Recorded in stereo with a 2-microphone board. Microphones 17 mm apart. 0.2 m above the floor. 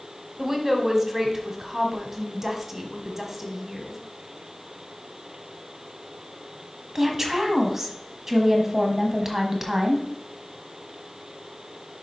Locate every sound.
0.4 s a woman speaking: 25° right (ahead or behind), 1.1 m
7.0 s a woman speaking: 25° right (ahead or behind), 1.1 m